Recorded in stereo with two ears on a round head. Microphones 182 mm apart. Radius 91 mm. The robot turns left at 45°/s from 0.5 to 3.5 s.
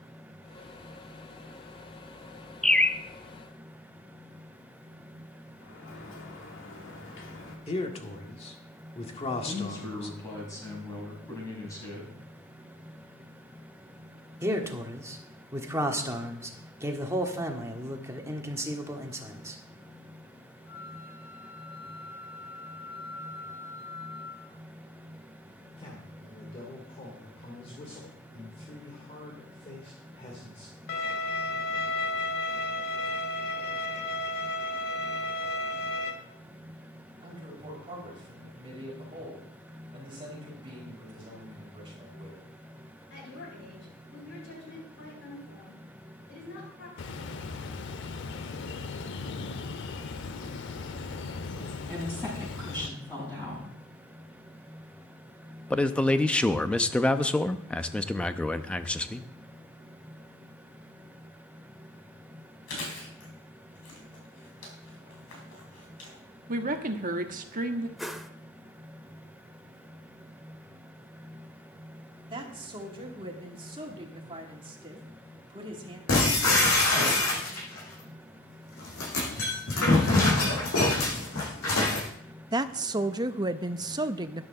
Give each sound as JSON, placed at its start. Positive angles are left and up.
{"t": 2.6, "sound": "a bird", "side_deg": 0, "distance_m": 0.7}
{"t": 5.6, "sound": "a sliding door", "side_deg": 65, "distance_m": 2.5}
{"t": 7.7, "sound": "a man speaking", "side_deg": 30, "distance_m": 1.8}
{"t": 9.4, "sound": "a man speaking", "side_deg": 15, "distance_m": 5.5}
{"t": 14.4, "sound": "a man speaking", "side_deg": -15, "distance_m": 1.6}
{"t": 20.7, "sound": "a flute", "side_deg": 60, "distance_m": 4.5}
{"t": 25.8, "sound": "a man speaking", "side_deg": 30, "distance_m": 2.5}
{"t": 30.9, "sound": "a violin", "side_deg": 50, "distance_m": 1.7}
{"t": 37.2, "sound": "a man speaking", "side_deg": -25, "distance_m": 5.0}
{"t": 43.1, "sound": "a woman speaking", "side_deg": 65, "distance_m": 9.0}
{"t": 47.0, "sound": "a bird", "side_deg": 60, "distance_m": 0.7}
{"t": 51.9, "sound": "a woman speaking", "side_deg": 10, "distance_m": 5.5}
{"t": 55.7, "sound": "a man speaking", "side_deg": 5, "distance_m": 0.6}
{"t": 62.7, "sound": "chewing", "side_deg": 80, "distance_m": 4.5}
{"t": 66.5, "sound": "a woman speaking", "side_deg": -40, "distance_m": 1.2}
{"t": 68.0, "sound": "a whoosh", "side_deg": 0, "distance_m": 0.7}
{"t": 72.3, "sound": "a woman speaking", "side_deg": -25, "distance_m": 2.5}
{"t": 76.1, "sound": "breaking glass", "side_deg": 75, "distance_m": 7.0}
{"t": 82.5, "sound": "a woman speaking", "side_deg": -20, "distance_m": 0.5}